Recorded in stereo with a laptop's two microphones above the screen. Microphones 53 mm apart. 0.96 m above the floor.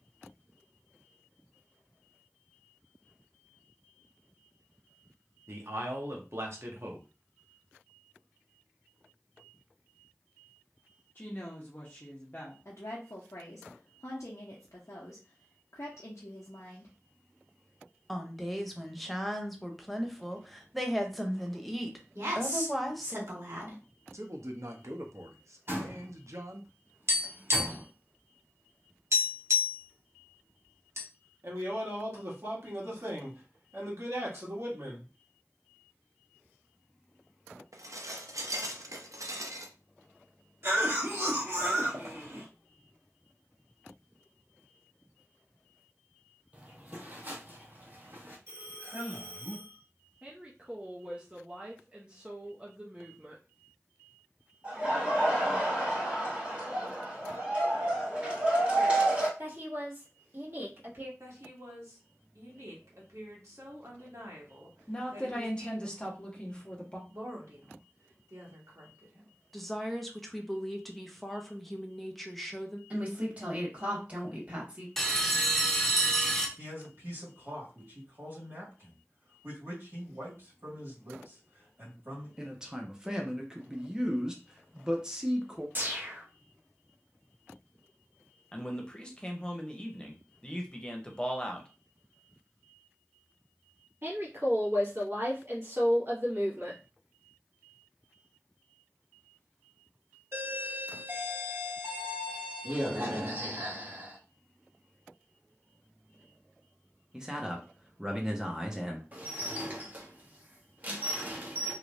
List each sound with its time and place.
5.5 s a man speaking: 55° right (ahead or behind), 0.9 m
11.2 s a woman speaking: 40° left (ahead or behind), 1.1 m
12.7 s a woman speaking: 70° left (ahead or behind), 0.8 m
18.1 s a woman speaking: centre (ahead or behind), 0.6 m
22.1 s a woman speaking: 65° right (ahead or behind), 1.6 m
24.1 s a man speaking: 65° right (ahead or behind), 0.8 m
25.7 s a door slam: 45° right (ahead or behind), 2.5 m
27.1 s tapping: 60° right (ahead or behind), 0.7 m
31.4 s a man speaking: 55° right (ahead or behind), 1.8 m
37.7 s dishes clattering: 80° right, 0.5 m
40.6 s a cough: 50° right (ahead or behind), 1.7 m
46.5 s footsteps: 30° right (ahead or behind), 1.1 m; by 48.4 s 40° right (ahead or behind), 1.9 m
48.5 s a man speaking: 60° right (ahead or behind), 1.7 m
50.2 s a woman speaking: 20° right (ahead or behind), 0.7 m
54.6 s laughter: 25° right (ahead or behind), 1.5 m
59.4 s a woman speaking: 50° right (ahead or behind), 2 m
61.2 s a woman speaking: 65° right (ahead or behind), 1.6 m
64.9 s a woman speaking: 20° left (ahead or behind), 1.3 m
67.1 s a woman speaking: 75° right (ahead or behind), 1.6 m
69.5 s a woman speaking: 5° left (ahead or behind), 0.8 m
72.9 s a woman speaking: 25° right (ahead or behind), 2 m
75.0 s a bell: 10° left (ahead or behind), 0.5 m
76.6 s a man speaking: 60° right (ahead or behind), 2.0 m
82.4 s a man speaking: 10° right (ahead or behind), 0.7 m
85.8 s a whoosh: 35° right (ahead or behind), 1.2 m
88.5 s a man speaking: 20° left (ahead or behind), 0.6 m
94.0 s a woman speaking: 45° right (ahead or behind), 1.8 m
100.3 s a doorbell: 55° right (ahead or behind), 2 m
107.1 s a man speaking: 10° right (ahead or behind), 1.2 m
109.1 s dishes clattering: 30° right (ahead or behind), 1.0 m